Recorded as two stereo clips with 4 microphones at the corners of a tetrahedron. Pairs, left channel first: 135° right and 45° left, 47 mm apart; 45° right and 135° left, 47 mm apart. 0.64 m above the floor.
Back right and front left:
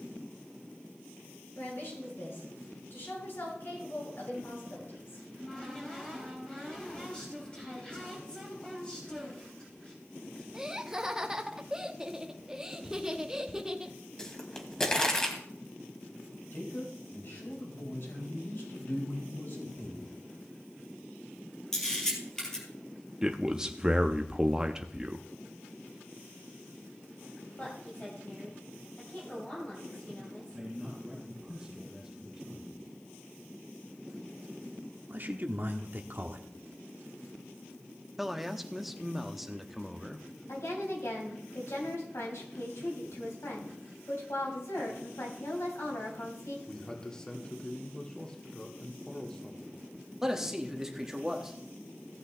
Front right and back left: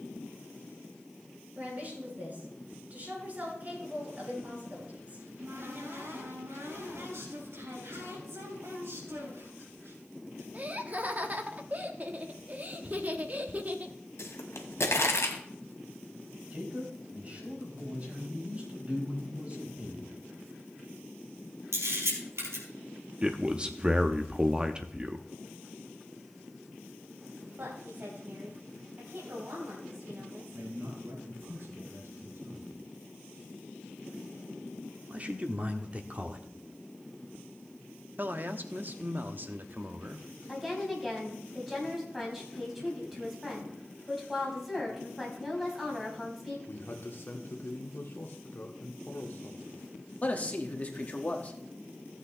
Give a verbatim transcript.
Her ambition was this, to show herself capable of impossibilities. Jacob and Sugar Boys how he used to do when he was a baby. It was very polite of you. But, he said to Mary, I can't go on like this, you know this. I'm not writing books for the rest of the time. Why should you mind what they call it? Well, I asked Miss Mallison to come over. Again and again, the generous French paid tribute to his friend, which, while deserved, reflects no less honor upon speaking. We had to send to the English hospital in Portsmouth. Let us see who this creature was.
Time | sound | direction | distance
1.6 | a woman speaking | 170° right | 7 m
5.2 | a cupboard door | 150° left | 4 m
10.5 | laughter | 115° left | 1.1 m
14.2 | a pop | 60° right | 1.5 m
16.5 | a man speaking | 165° right | 4 m
21.7 | a camera shutter | 145° left | 3.5 m
23.2 | a man speaking | 105° left | 0.5 m
27.6 | a woman speaking | 165° left | 3 m
30.5 | a man speaking | 110° left | 4 m
35.1 | a man speaking | 80° left | 1.1 m
38.2 | a man speaking | 130° left | 0.8 m
40.5 | a woman speaking | 140° right | 4 m
46.7 | a man speaking | 65° right | 1.6 m
50.2 | a man speaking | 30° right | 1.3 m